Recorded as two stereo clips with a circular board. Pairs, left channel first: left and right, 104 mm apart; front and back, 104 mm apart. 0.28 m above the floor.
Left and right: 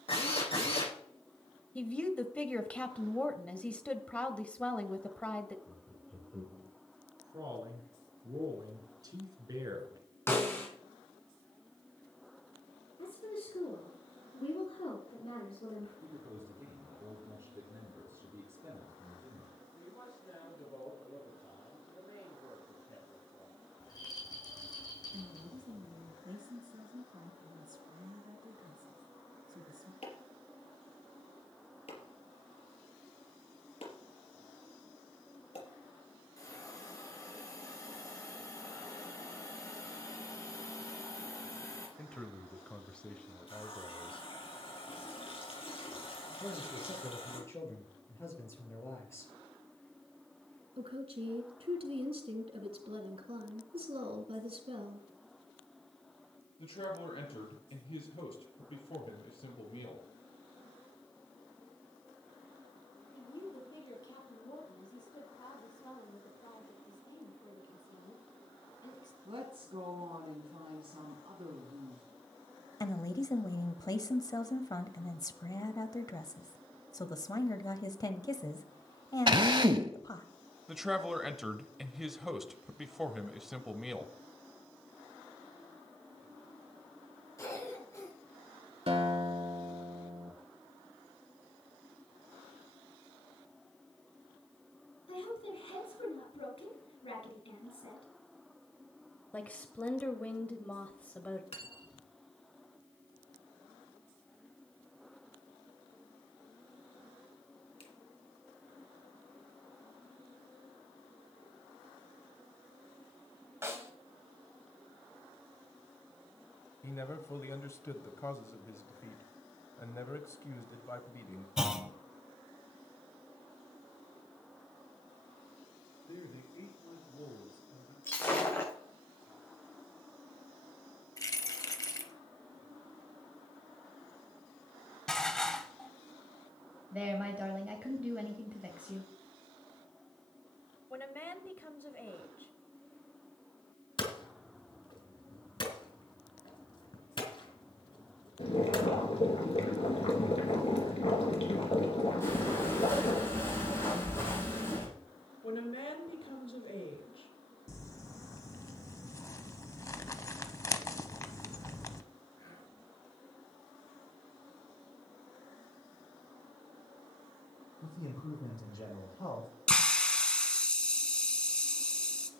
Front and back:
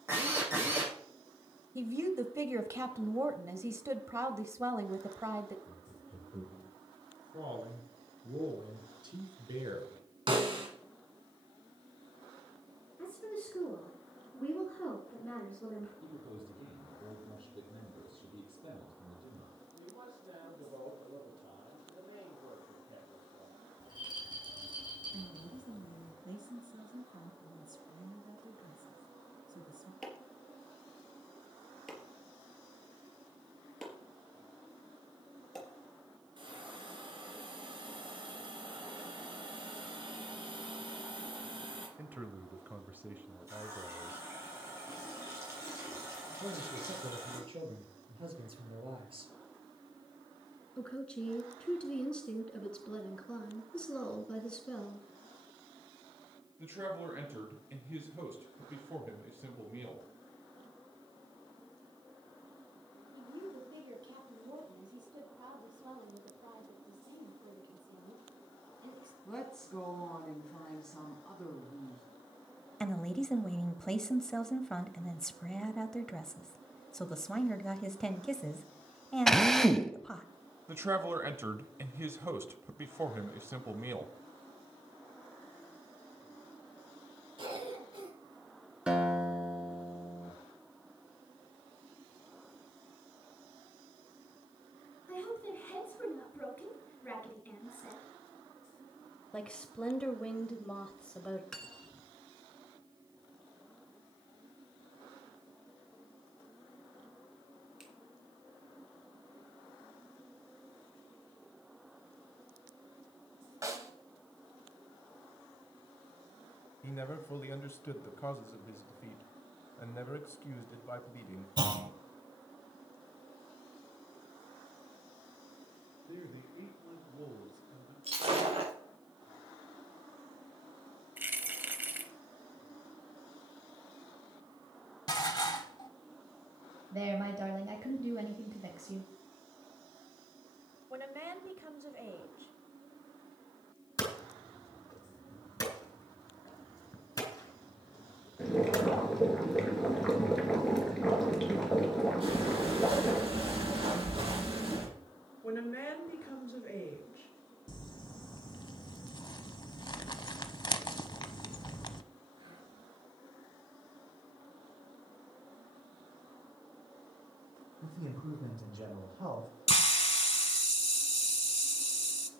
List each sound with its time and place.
0.1 s a drill: 115° left, 6.5 m
1.8 s a woman speaking: 155° left, 1.3 m
5.7 s laughter: 175° left, 3.5 m
7.2 s a man speaking: 140° right, 3.5 m
10.3 s a snare drum: 155° left, 3.5 m
13.0 s a woman speaking: 70° left, 3.5 m
16.0 s a man speaking: 155° right, 8 m
19.8 s a man speaking: 140° left, 5.5 m
23.8 s a rattle: 140° left, 3 m
25.1 s a woman speaking: 135° right, 3 m
30.0 s chopping: 85° left, 4 m
36.4 s a hiss: 145° left, 3 m
42.0 s a man speaking: 145° left, 1.0 m
43.5 s a running tap: 115° left, 5 m
46.4 s a man speaking: 150° left, 4.5 m
50.8 s a woman speaking: 80° right, 3 m
56.6 s a man speaking: 115° left, 4.5 m
63.1 s a woman speaking: 135° left, 6 m
69.2 s a woman speaking: 80° right, 3 m
72.8 s a woman speaking: 80° left, 1.1 m
79.3 s a drill: 85° right, 0.9 m
80.7 s a man speaking: 175° right, 1.0 m
87.4 s a cough: 145° left, 5 m
88.9 s a guitar: 100° right, 3 m
95.1 s a woman speaking: 70° left, 5.5 m
99.3 s a woman speaking: 55° left, 1.1 m
101.5 s cutlery clinking: 85° left, 2.0 m
107.8 s a finger snap: 95° left, 3 m
113.6 s a snare drum: 140° right, 1.9 m
116.8 s a man speaking: 50° left, 1.2 m
121.6 s a clunk: 175° right, 1.2 m
126.1 s a man speaking: 135° left, 4 m
128.0 s breaking glass: 155° left, 5 m
131.2 s keys jangling: 120° left, 0.9 m
135.1 s dishes clattering: 10° left, 1.0 m
136.9 s a woman speaking: 160° right, 1.8 m
140.9 s a woman speaking: 140° left, 1.2 m
144.0 s hammering: 55° left, 3 m
148.4 s boiling: 85° left, 3.5 m
152.2 s breathing: 150° left, 7.5 m
155.4 s a woman speaking: 65° left, 3.5 m
157.7 s crumpling: 35° left, 0.7 m
162.4 s whispering: 140° left, 5.5 m
167.8 s a man speaking: 135° left, 8 m
169.7 s a hiss: 10° left, 0.8 m